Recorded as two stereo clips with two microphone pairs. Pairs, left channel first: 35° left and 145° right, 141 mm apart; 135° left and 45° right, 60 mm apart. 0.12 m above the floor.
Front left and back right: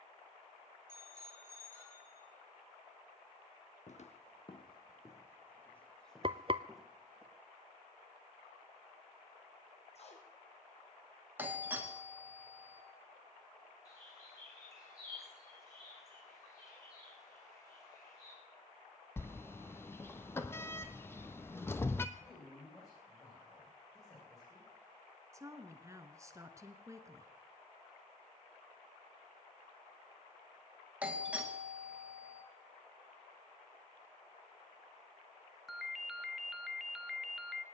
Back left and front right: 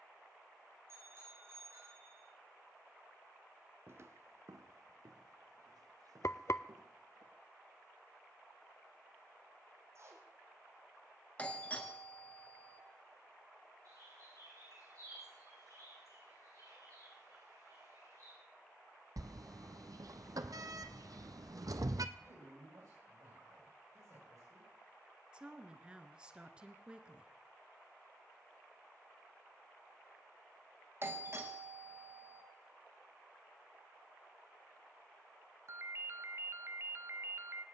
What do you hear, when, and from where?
0.9 s a bicycle bell: straight ahead, 6 m; by 2.2 s 10° right, 6.5 m
3.9 s footsteps: 5° left, 1.0 m; by 7.2 s 60° right, 2 m
6.2 s frying: 165° left, 0.6 m
9.9 s tape being pulled: 5° right, 3 m
11.4 s a doorbell: 155° left, 2 m
13.8 s a bird: 30° right, 7.5 m
19.2 s a sliding door: 40° right, 0.8 m
22.1 s a man speaking: 35° right, 10 m
25.3 s a woman speaking: 100° right, 1.3 m
31.0 s a doorbell: 70° right, 2 m
35.7 s a ringtone: 55° right, 0.9 m